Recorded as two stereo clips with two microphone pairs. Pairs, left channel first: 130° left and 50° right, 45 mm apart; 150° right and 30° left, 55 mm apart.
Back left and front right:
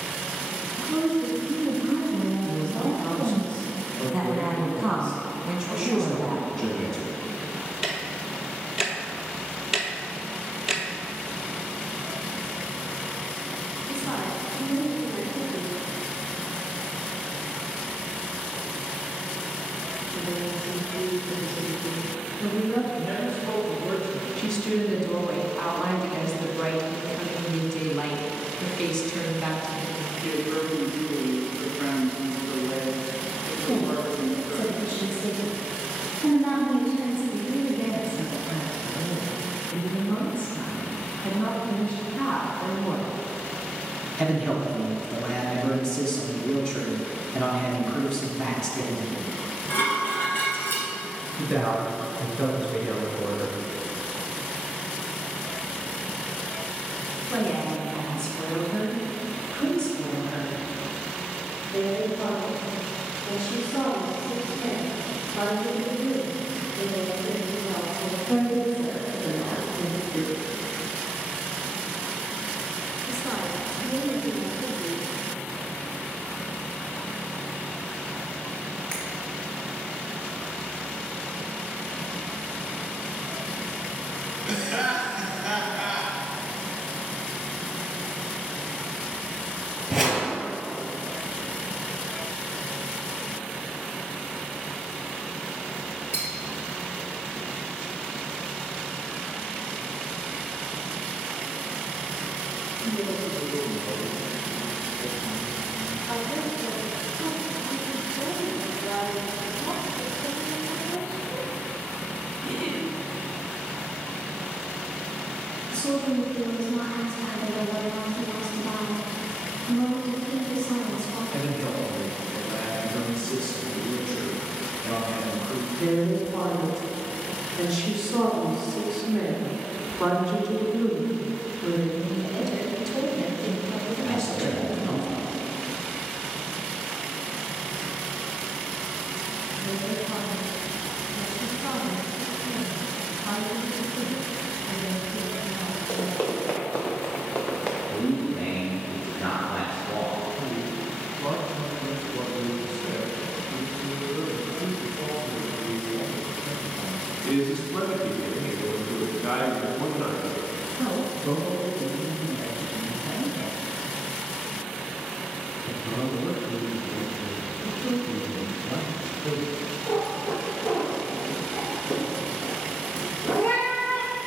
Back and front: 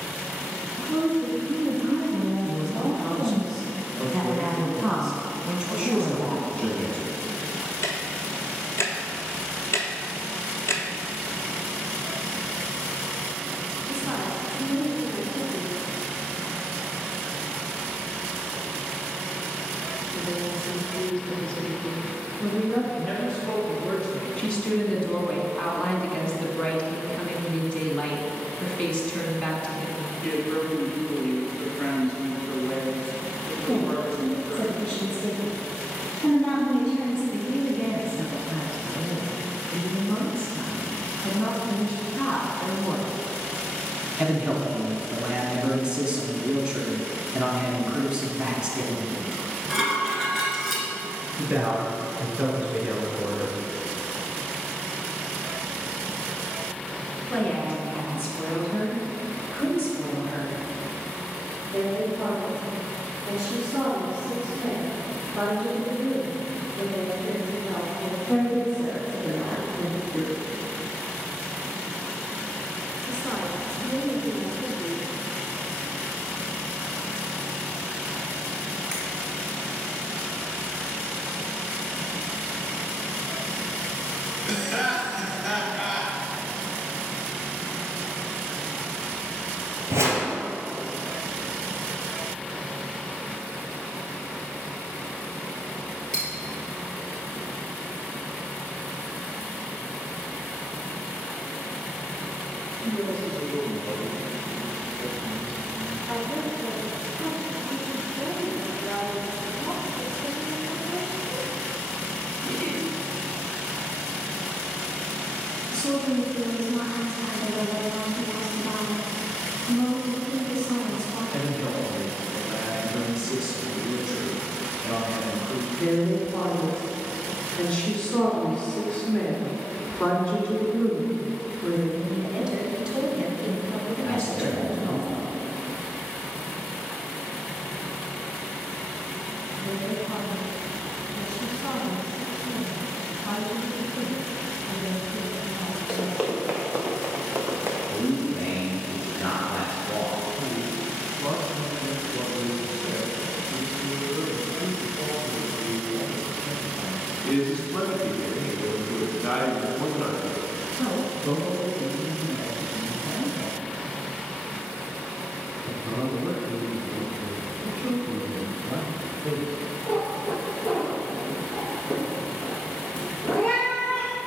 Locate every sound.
0.8 s a woman speaking: 15° left, 1.3 m
2.5 s a man speaking: 115° left, 1.4 m
4.1 s a woman speaking: 15° right, 1.3 m
5.7 s a man speaking: 175° right, 1.1 m
7.8 s ticking: 125° right, 0.8 m
13.9 s a woman speaking: 95° left, 1.2 m
20.1 s a woman speaking: 155° left, 1.6 m
23.0 s a man speaking: 155° left, 2 m
24.4 s a woman speaking: straight behind, 1.0 m
30.2 s a man speaking: straight behind, 1.7 m
33.7 s a woman speaking: 155° left, 1.6 m
37.3 s a woman speaking: 160° left, 1.6 m
44.2 s a man speaking: 75° left, 1.2 m
49.3 s dishes clattering: 115° left, 1.5 m
51.4 s a man speaking: 45° left, 1.4 m
57.3 s a woman speaking: 175° right, 1.8 m
61.7 s a woman speaking: 90° left, 1.7 m
68.3 s a woman speaking: 160° left, 1.5 m
73.0 s a woman speaking: 130° right, 1.2 m
78.9 s a finger snap: 145° left, 1.5 m
84.5 s laughter: 65° right, 1.3 m
89.9 s a whoosh: 35° left, 1.3 m
96.1 s cutlery clinking: 130° left, 2.0 m
102.8 s a man speaking: 135° right, 1.1 m
106.1 s a woman speaking: 145° left, 2 m
112.3 s a giggle: 150° right, 1.4 m
115.7 s a woman speaking: 155° left, 1.4 m
121.3 s a man speaking: 105° left, 1.4 m
125.8 s a woman speaking: 135° right, 1.3 m
132.0 s a woman speaking: 45° left, 1.1 m
134.0 s a man speaking: 155° right, 1.5 m
139.6 s a woman speaking: 105° right, 1.7 m
145.9 s running footsteps: 105° left, 1.5 m; by 147.8 s 55° left, 1.4 m
147.9 s a man speaking: 170° left, 2.0 m
150.3 s a man speaking: 50° left, 1.2 m
157.2 s a man speaking: 175° left, 1.1 m
160.8 s a man speaking: 40° right, 1.3 m
165.6 s a man speaking: 50° left, 1.1 m
169.9 s a cat meowing: 145° left, 1.4 m